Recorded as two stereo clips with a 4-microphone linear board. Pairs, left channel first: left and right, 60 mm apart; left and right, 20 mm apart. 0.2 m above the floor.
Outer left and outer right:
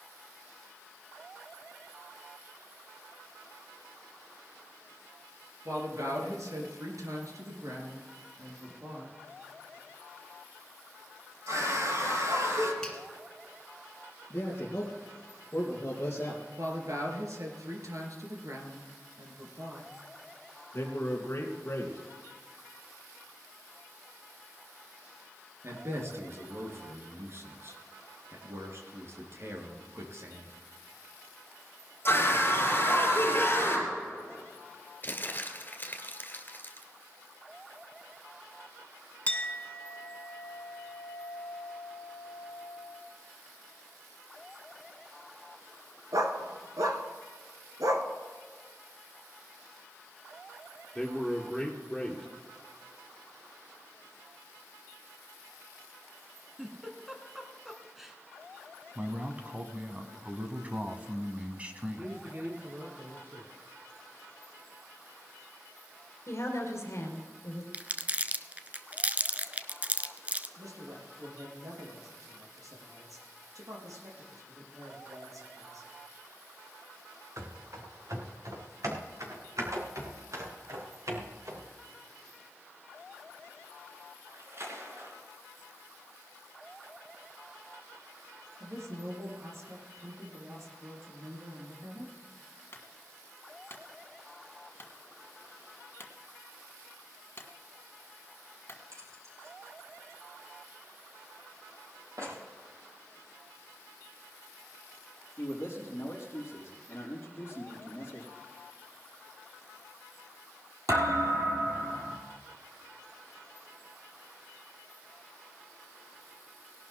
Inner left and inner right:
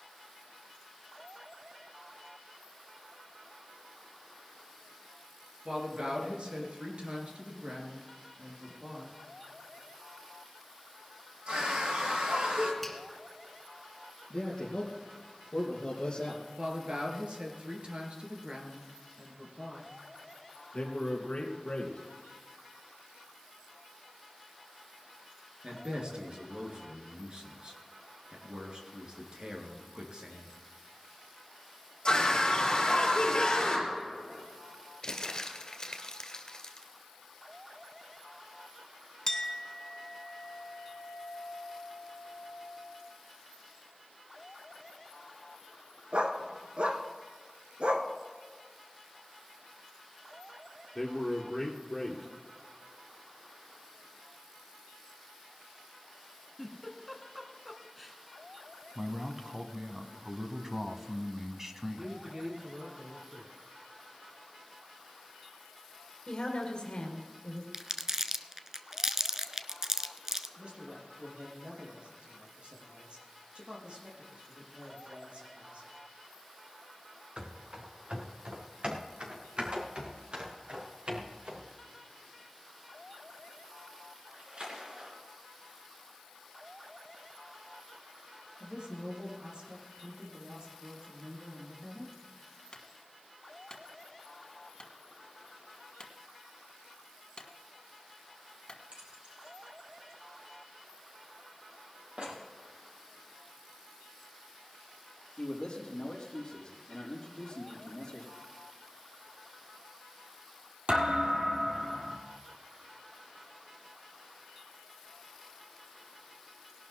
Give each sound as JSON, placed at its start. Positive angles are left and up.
{"t": 5.7, "sound": "a woman speaking", "side_deg": -55, "distance_m": 3.5}
{"t": 11.5, "sound": "a scream", "side_deg": -60, "distance_m": 4.5}
{"t": 12.8, "sound": "a finger snap", "side_deg": 15, "distance_m": 1.9}
{"t": 14.3, "sound": "a man speaking", "side_deg": 30, "distance_m": 3.5}
{"t": 16.6, "sound": "a woman speaking", "side_deg": -60, "distance_m": 3.0}
{"t": 20.7, "sound": "a man speaking", "side_deg": 35, "distance_m": 2.5}
{"t": 25.6, "sound": "a man speaking", "side_deg": -50, "distance_m": 3.5}
{"t": 32.0, "sound": "a scream", "side_deg": 40, "distance_m": 5.0}
{"t": 35.0, "sound": "crumpling", "side_deg": 35, "distance_m": 1.9}
{"t": 39.3, "sound": "a clink", "side_deg": 25, "distance_m": 1.1}
{"t": 46.1, "sound": "a dog barking", "side_deg": -70, "distance_m": 1.2}
{"t": 51.0, "sound": "a man speaking", "side_deg": 0, "distance_m": 2.5}
{"t": 56.6, "sound": "a giggle", "side_deg": -5, "distance_m": 1.6}
{"t": 59.0, "sound": "a man speaking", "side_deg": -25, "distance_m": 1.3}
{"t": 62.0, "sound": "a man speaking", "side_deg": -35, "distance_m": 1.5}
{"t": 66.3, "sound": "a woman speaking", "side_deg": 50, "distance_m": 3.5}
{"t": 67.7, "sound": "crumpling", "side_deg": -25, "distance_m": 0.7}
{"t": 70.6, "sound": "a man speaking", "side_deg": -70, "distance_m": 4.5}
{"t": 77.4, "sound": "running footsteps", "side_deg": -55, "distance_m": 2.0}
{"t": 84.3, "sound": "a splash", "side_deg": -50, "distance_m": 3.0}
{"t": 88.6, "sound": "a woman speaking", "side_deg": -55, "distance_m": 4.0}
{"t": 92.7, "sound": "a clunk", "side_deg": 45, "distance_m": 1.5}
{"t": 98.9, "sound": "keys jangling", "side_deg": -60, "distance_m": 5.5}
{"t": 105.4, "sound": "a man speaking", "side_deg": 35, "distance_m": 5.0}
{"t": 110.9, "sound": "a thud", "side_deg": -70, "distance_m": 2.5}